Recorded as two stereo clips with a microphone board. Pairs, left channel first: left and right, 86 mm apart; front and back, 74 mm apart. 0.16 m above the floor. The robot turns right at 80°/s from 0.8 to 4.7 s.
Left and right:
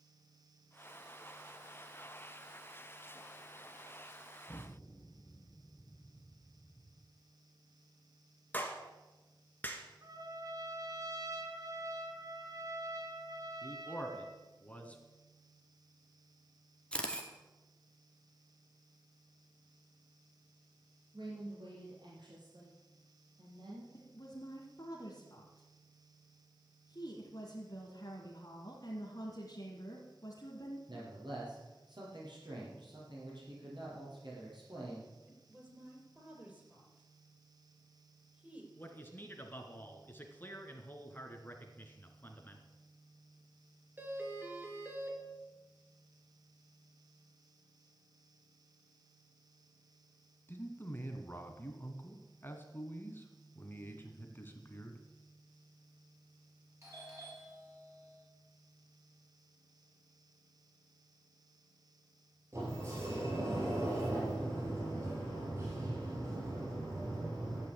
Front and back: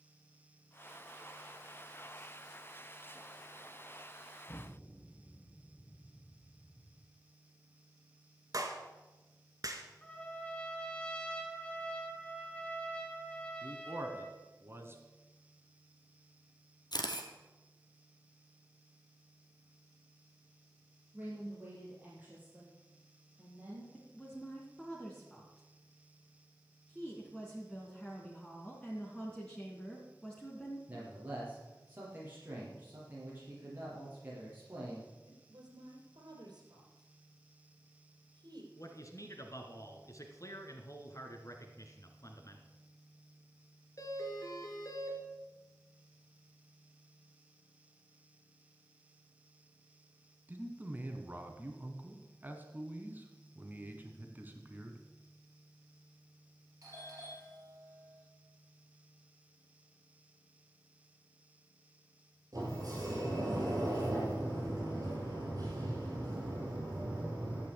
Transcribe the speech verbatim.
The orbit was Raymond waited anxiously, and then it was my father's fault. He it was who built Harrowby Hall, and the haunted chamber was to have been... Nevertheless, something strange, something which he could not altogether explain. It was my father's fault. He... What is needed above all is a clear and wholehearted recognition of fundamental. Didn't the man rob you, Uncle? Asked Louise, when the agent had disappeared.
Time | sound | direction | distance
4.5 | an explosion | 25° left | 2.5 m
8.5 | a clap | 155° left | 2 m
10.0 | a trumpet | 70° right | 2 m
13.6 | a man speaking | 150° left | 1.9 m
16.9 | a camera shutter | 10° left | 1.8 m
21.1 | a woman speaking | 115° right | 4 m
23.9 | a woman speaking | 75° left | 2.0 m
30.9 | a man speaking | 115° right | 5.5 m
35.3 | a woman speaking | 160° right | 4 m
38.8 | a man speaking | 30° left | 2 m
44.0 | a doorbell | 25° right | 2.5 m
50.5 | a man speaking | 135° left | 1.8 m
56.8 | a doorbell | 140° right | 5 m
62.5 | a sliding door | 145° right | 8 m